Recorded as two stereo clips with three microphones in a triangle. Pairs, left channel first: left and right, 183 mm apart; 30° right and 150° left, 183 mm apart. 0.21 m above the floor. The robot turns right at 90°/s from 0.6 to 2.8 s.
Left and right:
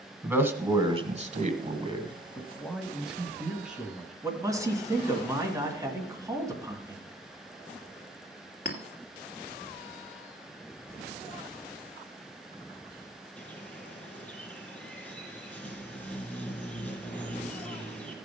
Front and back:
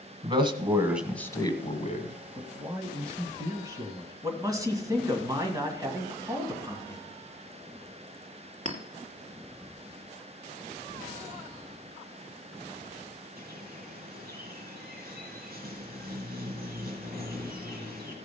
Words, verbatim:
The best lawyers in the state were Whig. But why is he here so much? What must he think of my not having called upon him?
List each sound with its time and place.
0.2 s a man speaking: 160° right, 1.3 m; by 2.1 s 25° right, 1.3 m
2.3 s a man speaking: 150° left, 1.1 m; by 4.1 s 170° right, 1.1 m
4.2 s a man speaking: 150° right, 2 m
8.7 s a clink: 105° left, 1.6 m
13.4 s a bird: 170° left, 2.5 m